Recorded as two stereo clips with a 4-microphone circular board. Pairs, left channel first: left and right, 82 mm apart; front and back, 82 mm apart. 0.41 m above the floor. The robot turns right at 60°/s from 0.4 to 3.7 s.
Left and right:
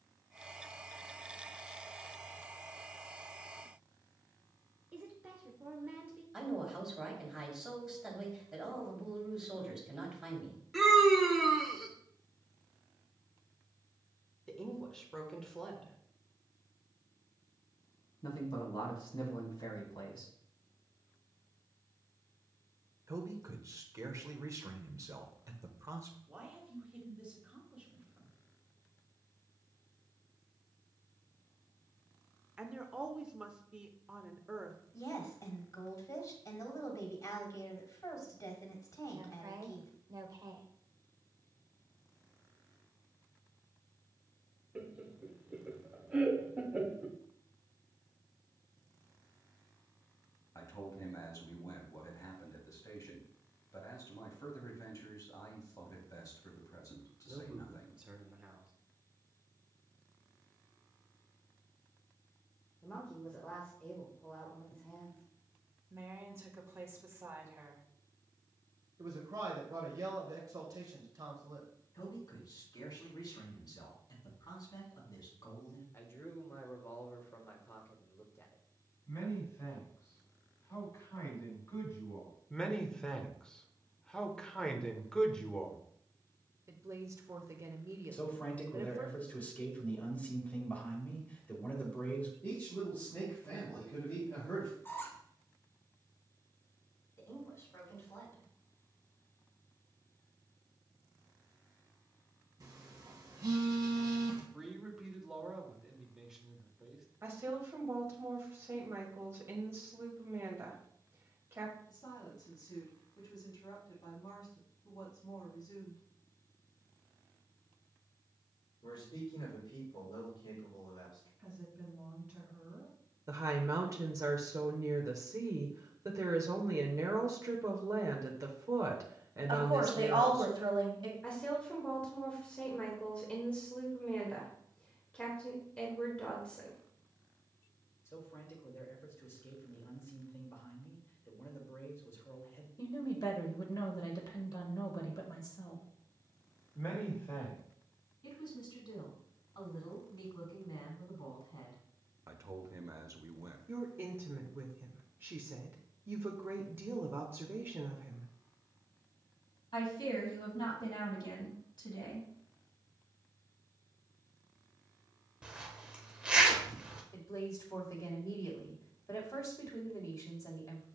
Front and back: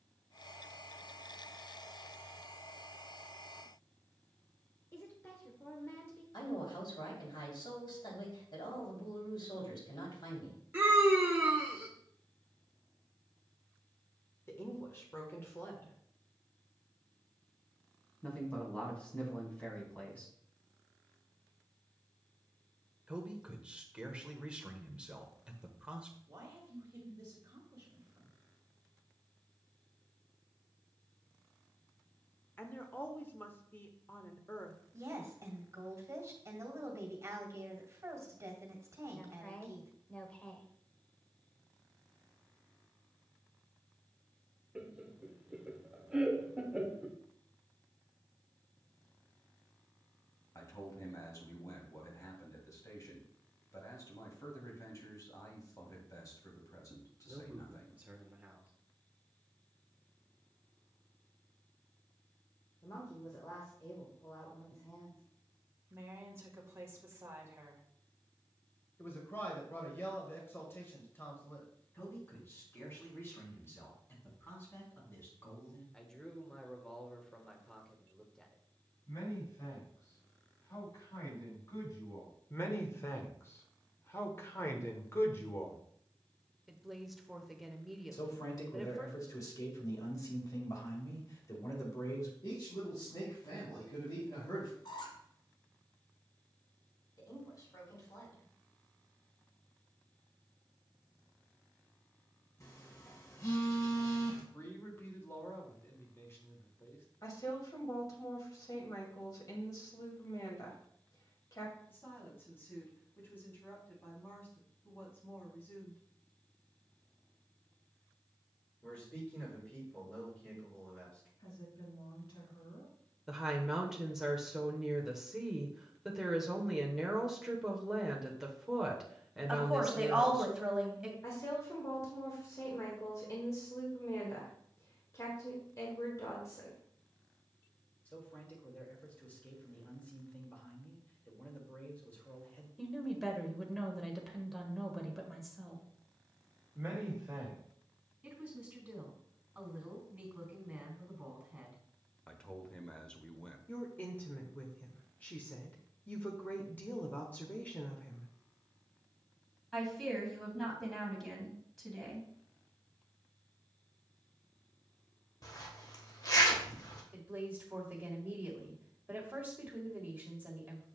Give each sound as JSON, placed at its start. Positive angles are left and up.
{"t": 4.9, "sound": "a woman speaking", "azimuth_deg": -30, "distance_m": 1.0}
{"t": 6.3, "sound": "a woman speaking", "azimuth_deg": -10, "distance_m": 2.5}
{"t": 10.7, "sound": "a scream", "azimuth_deg": -175, "distance_m": 1.0}
{"t": 14.5, "sound": "a woman speaking", "azimuth_deg": 15, "distance_m": 1.2}
{"t": 18.2, "sound": "a man speaking", "azimuth_deg": 70, "distance_m": 2.5}
{"t": 23.1, "sound": "a man speaking", "azimuth_deg": -110, "distance_m": 1.1}
{"t": 26.3, "sound": "a man speaking", "azimuth_deg": -150, "distance_m": 1.8}
{"t": 32.6, "sound": "a woman speaking", "azimuth_deg": -25, "distance_m": 0.8}
{"t": 34.9, "sound": "a woman speaking", "azimuth_deg": 125, "distance_m": 2.0}
{"t": 39.1, "sound": "a woman speaking", "azimuth_deg": -70, "distance_m": 1.2}
{"t": 44.8, "sound": "laughter", "azimuth_deg": -130, "distance_m": 0.8}
{"t": 50.5, "sound": "a man speaking", "azimuth_deg": 45, "distance_m": 2.0}
{"t": 57.3, "sound": "a man speaking", "azimuth_deg": -145, "distance_m": 1.1}
{"t": 62.8, "sound": "a woman speaking", "azimuth_deg": 25, "distance_m": 1.5}
{"t": 65.9, "sound": "a woman speaking", "azimuth_deg": -135, "distance_m": 1.4}
{"t": 69.0, "sound": "a man speaking", "azimuth_deg": -55, "distance_m": 1.6}
{"t": 71.9, "sound": "a man speaking", "azimuth_deg": 60, "distance_m": 3.5}
{"t": 75.9, "sound": "a man speaking", "azimuth_deg": 75, "distance_m": 1.2}
{"t": 79.1, "sound": "a man speaking", "azimuth_deg": 40, "distance_m": 4.0}
{"t": 82.5, "sound": "a man speaking", "azimuth_deg": 20, "distance_m": 1.0}
{"t": 86.7, "sound": "a woman speaking", "azimuth_deg": -90, "distance_m": 0.9}
{"t": 88.1, "sound": "a man speaking", "azimuth_deg": 25, "distance_m": 2.0}
{"t": 92.4, "sound": "a man speaking", "azimuth_deg": 30, "distance_m": 3.0}
{"t": 94.8, "sound": "a squeak", "azimuth_deg": 25, "distance_m": 1.2}
{"t": 97.2, "sound": "a woman speaking", "azimuth_deg": 40, "distance_m": 3.0}
{"t": 102.6, "sound": "a phone buzzing", "azimuth_deg": -50, "distance_m": 1.8}
{"t": 104.5, "sound": "a man speaking", "azimuth_deg": -10, "distance_m": 1.6}
{"t": 107.2, "sound": "a woman speaking", "azimuth_deg": -35, "distance_m": 2.0}
{"t": 111.9, "sound": "a woman speaking", "azimuth_deg": 60, "distance_m": 3.0}
{"t": 118.8, "sound": "a man speaking", "azimuth_deg": 75, "distance_m": 4.5}
{"t": 121.4, "sound": "a woman speaking", "azimuth_deg": -15, "distance_m": 4.0}
{"t": 123.3, "sound": "a woman speaking", "azimuth_deg": -100, "distance_m": 1.0}
{"t": 129.5, "sound": "a woman speaking", "azimuth_deg": -100, "distance_m": 1.9}
{"t": 131.2, "sound": "a woman speaking", "azimuth_deg": 20, "distance_m": 1.6}
{"t": 138.1, "sound": "a man speaking", "azimuth_deg": 60, "distance_m": 1.7}
{"t": 142.8, "sound": "a woman speaking", "azimuth_deg": 90, "distance_m": 1.5}
{"t": 146.8, "sound": "a man speaking", "azimuth_deg": 120, "distance_m": 1.8}
{"t": 148.2, "sound": "a woman speaking", "azimuth_deg": 105, "distance_m": 4.0}
{"t": 152.3, "sound": "a man speaking", "azimuth_deg": -70, "distance_m": 1.0}
{"t": 153.7, "sound": "a woman speaking", "azimuth_deg": -50, "distance_m": 0.9}
{"t": 159.7, "sound": "a woman speaking", "azimuth_deg": 85, "distance_m": 2.5}
{"t": 165.4, "sound": "a zipper", "azimuth_deg": -15, "distance_m": 1.3}
{"t": 167.1, "sound": "a woman speaking", "azimuth_deg": 115, "distance_m": 2.0}